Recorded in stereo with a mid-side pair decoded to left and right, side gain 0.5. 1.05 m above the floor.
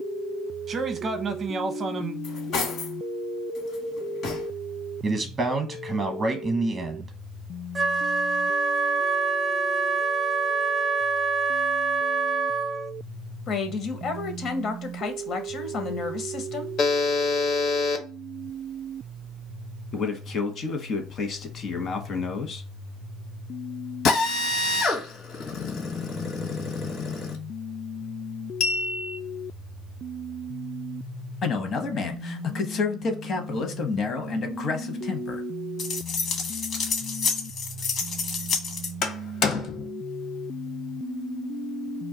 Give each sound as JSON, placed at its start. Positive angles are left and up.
{"t": 0.7, "sound": "a man speaking", "azimuth_deg": -40, "distance_m": 0.7}
{"t": 2.2, "sound": "cutlery clinking", "azimuth_deg": 65, "distance_m": 1.2}
{"t": 5.0, "sound": "a man speaking", "azimuth_deg": -35, "distance_m": 0.7}
{"t": 7.8, "sound": "a flute", "azimuth_deg": -35, "distance_m": 0.7}
{"t": 13.5, "sound": "a woman speaking", "azimuth_deg": 60, "distance_m": 0.8}
{"t": 16.8, "sound": "a buzzer", "azimuth_deg": 55, "distance_m": 0.7}
{"t": 19.9, "sound": "a man speaking", "azimuth_deg": 50, "distance_m": 0.9}
{"t": 24.1, "sound": "a drill", "azimuth_deg": 60, "distance_m": 1.0}
{"t": 28.6, "sound": "a clink", "azimuth_deg": 70, "distance_m": 1.5}
{"t": 31.4, "sound": "a man speaking", "azimuth_deg": 55, "distance_m": 0.8}
{"t": 35.8, "sound": "keys jangling", "azimuth_deg": 55, "distance_m": 0.9}
{"t": 39.0, "sound": "a door slam", "azimuth_deg": 65, "distance_m": 0.9}